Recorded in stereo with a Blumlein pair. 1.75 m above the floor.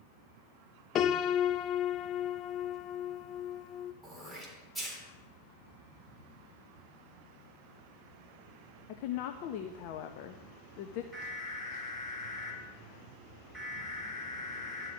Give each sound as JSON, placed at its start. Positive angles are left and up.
{"t": 0.9, "sound": "a piano", "azimuth_deg": 30, "distance_m": 0.5}
{"t": 4.0, "sound": "throat clearing", "azimuth_deg": -5, "distance_m": 3.5}
{"t": 8.9, "sound": "a woman speaking", "azimuth_deg": 45, "distance_m": 0.7}
{"t": 11.1, "sound": "an alarm", "azimuth_deg": -10, "distance_m": 4.5}